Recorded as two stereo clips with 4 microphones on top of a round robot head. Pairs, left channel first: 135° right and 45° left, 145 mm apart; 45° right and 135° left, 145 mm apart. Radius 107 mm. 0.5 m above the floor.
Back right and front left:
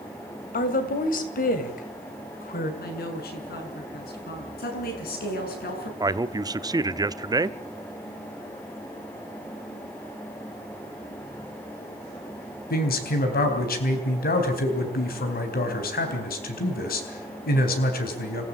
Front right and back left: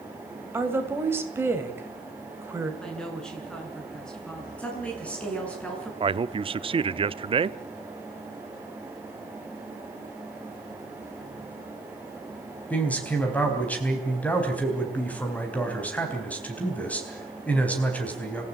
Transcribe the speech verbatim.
Are the boys big? Queried. I know what you thought of your best father. Suddenly the scales fell from... I hope you succeeded yesterday. Things came about which made me doubt if it would be for my daughter's happiness to do this, inasmuch as the young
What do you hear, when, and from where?
0.5 s a woman speaking: 150° right, 3 m
2.8 s a woman speaking: 130° right, 5.5 m
4.6 s a woman speaking: 130° right, 7.5 m
6.0 s a man speaking: 100° left, 0.9 m
12.7 s a man speaking: 130° right, 3.5 m